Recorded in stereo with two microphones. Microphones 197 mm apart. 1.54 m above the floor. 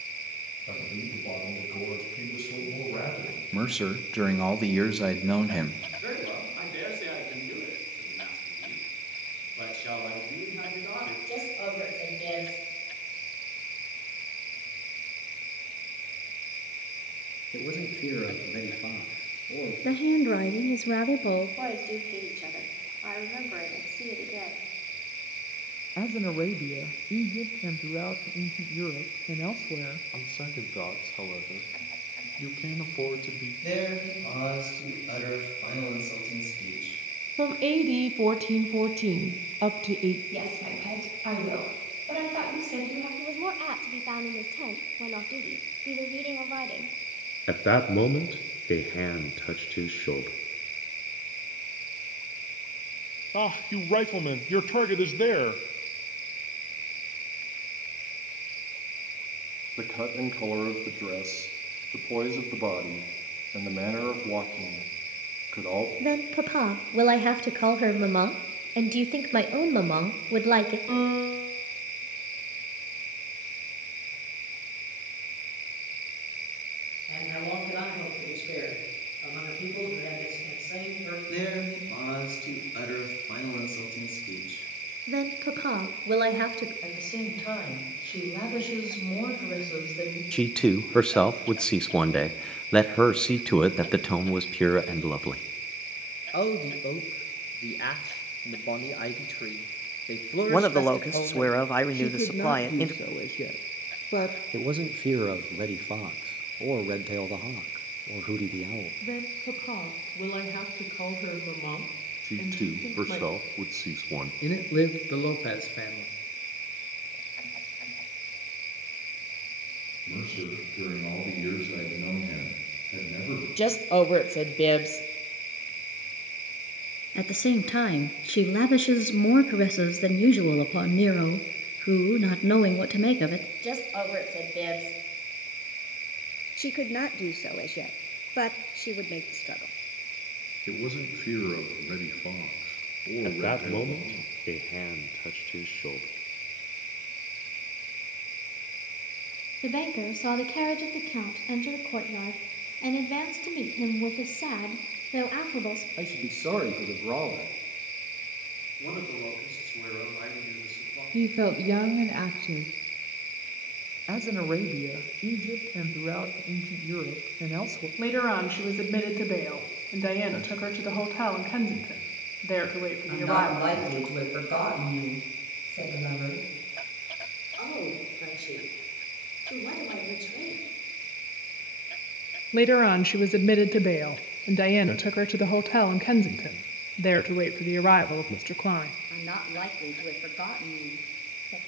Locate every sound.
0.7 s a man speaking: 55° left (ahead or behind), 8 m
3.5 s a man speaking: centre (ahead or behind), 1.3 m
6.0 s a man speaking: 70° right (ahead or behind), 4.5 m
11.3 s a woman speaking: 35° left (ahead or behind), 9 m
17.5 s a man speaking: 80° left, 2.5 m
19.8 s a woman speaking: 65° left (ahead or behind), 0.9 m
21.6 s a woman speaking: 15° right (ahead or behind), 3 m
26.0 s a woman speaking: 20° left (ahead or behind), 0.9 m
30.1 s a man speaking: 25° left (ahead or behind), 1.5 m
33.6 s a man speaking: 40° left (ahead or behind), 6.5 m
37.4 s a woman speaking: 35° right (ahead or behind), 1.2 m
40.3 s a woman speaking: 40° right (ahead or behind), 8.5 m
43.2 s a woman speaking: 30° right (ahead or behind), 1.6 m
47.5 s a man speaking: 80° left, 0.8 m
53.3 s a man speaking: 45° left (ahead or behind), 0.7 m
59.8 s a man speaking: 15° right (ahead or behind), 2.5 m
66.0 s a woman speaking: 45° right (ahead or behind), 1.0 m
70.9 s a piano: 15° right (ahead or behind), 10 m
77.1 s a man speaking: 90° left, 9.5 m
81.3 s a man speaking: 80° left, 3 m
85.1 s a woman speaking: 60° right (ahead or behind), 1.3 m
86.8 s a woman speaking: 25° left (ahead or behind), 6 m
90.3 s a man speaking: 5° left (ahead or behind), 0.7 m
96.3 s a man speaking: 60° left (ahead or behind), 1.4 m
100.5 s a man speaking: 10° left (ahead or behind), 0.6 m
101.9 s a woman speaking: 50° left (ahead or behind), 0.7 m
104.5 s a man speaking: 25° right (ahead or behind), 0.9 m
109.0 s a woman speaking: 45° left (ahead or behind), 2 m
112.2 s a man speaking: 15° right (ahead or behind), 0.9 m
114.4 s a man speaking: 85° left, 1.3 m
120.1 s a man speaking: 60° left (ahead or behind), 4 m
123.6 s a woman speaking: 30° left (ahead or behind), 1.0 m
127.2 s a woman speaking: 80° left, 0.7 m
133.6 s a woman speaking: 5° right (ahead or behind), 3 m
136.6 s a woman speaking: 50° left (ahead or behind), 0.7 m
140.7 s a man speaking: 80° left, 2.0 m
143.2 s a man speaking: 45° left (ahead or behind), 0.8 m
149.6 s a woman speaking: 45° left (ahead or behind), 1.5 m
156.0 s a man speaking: 15° right (ahead or behind), 1.6 m
158.8 s a man speaking: 80° left, 4 m
161.1 s a woman speaking: 50° right (ahead or behind), 0.8 m
164.1 s a woman speaking: 15° right (ahead or behind), 1.3 m
168.0 s a woman speaking: 10° left (ahead or behind), 2.5 m
173.1 s a woman speaking: 75° left (ahead or behind), 7 m
177.6 s a woman speaking: 65° left (ahead or behind), 4.5 m
182.5 s a woman speaking: 50° left (ahead or behind), 0.6 m
189.1 s a woman speaking: 55° left (ahead or behind), 1.8 m